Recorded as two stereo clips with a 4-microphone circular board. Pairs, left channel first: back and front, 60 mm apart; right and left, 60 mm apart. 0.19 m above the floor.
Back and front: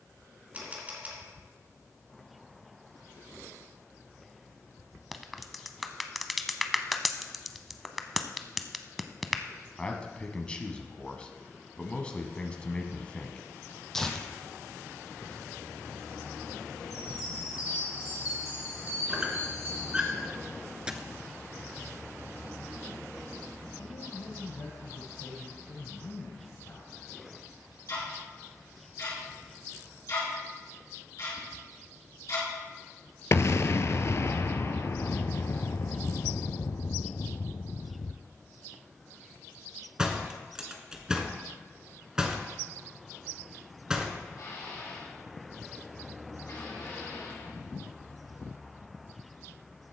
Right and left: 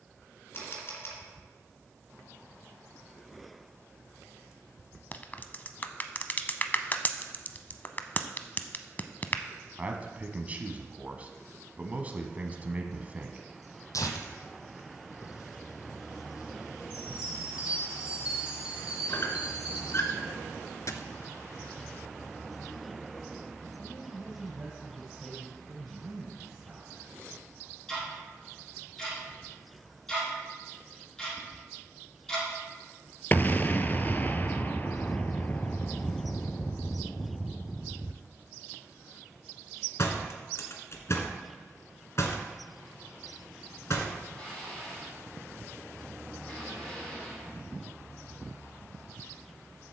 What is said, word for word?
I have to pick and choose, of course, but mostly things to make me think.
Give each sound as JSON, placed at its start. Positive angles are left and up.
{"t": 0.5, "sound": "a camera shutter", "azimuth_deg": -60, "distance_m": 2.0}
{"t": 5.1, "sound": "a crack", "azimuth_deg": -90, "distance_m": 0.7}
{"t": 9.8, "sound": "a man speaking", "azimuth_deg": 125, "distance_m": 1.3}
{"t": 13.9, "sound": "tearing paper", "azimuth_deg": -100, "distance_m": 1.1}
{"t": 16.9, "sound": "a chime", "azimuth_deg": 160, "distance_m": 5.0}
{"t": 19.1, "sound": "a squeak", "azimuth_deg": -70, "distance_m": 1.7}
{"t": 20.9, "sound": "a dropped coin", "azimuth_deg": -75, "distance_m": 0.7}
{"t": 23.8, "sound": "a man speaking", "azimuth_deg": 180, "distance_m": 5.0}
{"t": 27.9, "sound": "ticking", "azimuth_deg": -170, "distance_m": 5.0}
{"t": 33.3, "sound": "an explosion", "azimuth_deg": -145, "distance_m": 0.6}
{"t": 40.0, "sound": "a door slam", "azimuth_deg": -75, "distance_m": 1.3}
{"t": 44.3, "sound": "dishes clattering", "azimuth_deg": -160, "distance_m": 4.0}